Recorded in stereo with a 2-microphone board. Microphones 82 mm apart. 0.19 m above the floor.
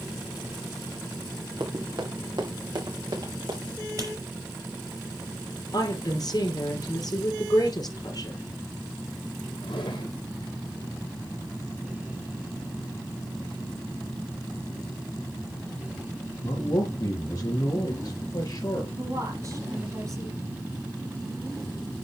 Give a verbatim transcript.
I have been seeing their intimacy with the greatest pleasure. Not walking was annoyed by sharp. Watch.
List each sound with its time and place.
1.6 s running footsteps: 70° right (ahead or behind), 3 m
4.0 s writing: 45° right (ahead or behind), 5.5 m
5.7 s a woman speaking: 50° left (ahead or behind), 4 m
9.6 s a drawer: 80° left, 3 m
16.4 s a man speaking: 50° left (ahead or behind), 4 m
19.0 s a woman speaking: 45° right (ahead or behind), 5 m